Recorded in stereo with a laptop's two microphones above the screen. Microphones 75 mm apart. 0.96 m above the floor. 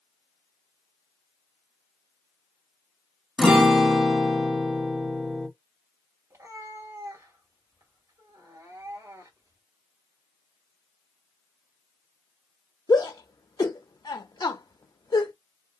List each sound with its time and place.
3.4 s a guitar: 5° right (ahead or behind), 0.6 m
6.3 s a cat meowing: 50° right (ahead or behind), 1.5 m
12.9 s a shout: 60° left (ahead or behind), 0.6 m